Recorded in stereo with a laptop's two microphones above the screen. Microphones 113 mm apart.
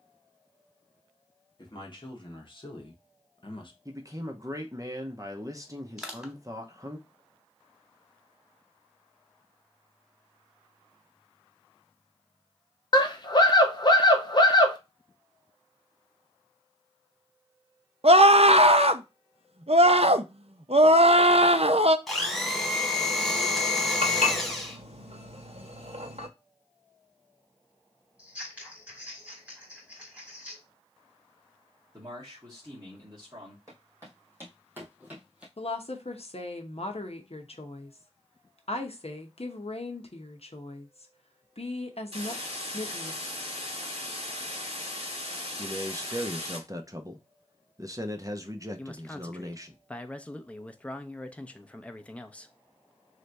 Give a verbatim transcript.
If my children are silly, I must... He became a great man by listing his unthought hunk... Ah! Ah! Ah! The marsh was steaming in the strong. Philosophers say, moderate your joys. I say, give rein to your joys. Be as much smitten. You may spare yourself that trouble. The Senate has rejected his nomination. By resolutely withdrawing your attention from everything else.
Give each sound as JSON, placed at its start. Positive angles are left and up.
{"t": 1.6, "sound": "a man speaking", "side_deg": 40, "distance_m": 1.6}
{"t": 3.9, "sound": "a man speaking", "side_deg": -30, "distance_m": 0.7}
{"t": 6.0, "sound": "crushing", "side_deg": -5, "distance_m": 1.2}
{"t": 12.9, "sound": "a scream", "side_deg": 40, "distance_m": 0.9}
{"t": 18.0, "sound": "a scream", "side_deg": -60, "distance_m": 0.5}
{"t": 22.1, "sound": "a blender", "side_deg": 0, "distance_m": 1.0}
{"t": 24.0, "sound": "dishes clattering", "side_deg": -70, "distance_m": 0.9}
{"t": 28.2, "sound": "scissors", "side_deg": -10, "distance_m": 2.5}
{"t": 31.9, "sound": "a man speaking", "side_deg": -35, "distance_m": 1.7}
{"t": 33.7, "sound": "footsteps", "side_deg": -25, "distance_m": 2.0}
{"t": 35.6, "sound": "a woman speaking", "side_deg": 60, "distance_m": 0.9}
{"t": 42.1, "sound": "a hiss", "side_deg": -55, "distance_m": 1.5}
{"t": 45.6, "sound": "a man speaking", "side_deg": -30, "distance_m": 0.7}
{"t": 48.8, "sound": "a man speaking", "side_deg": 10, "distance_m": 0.5}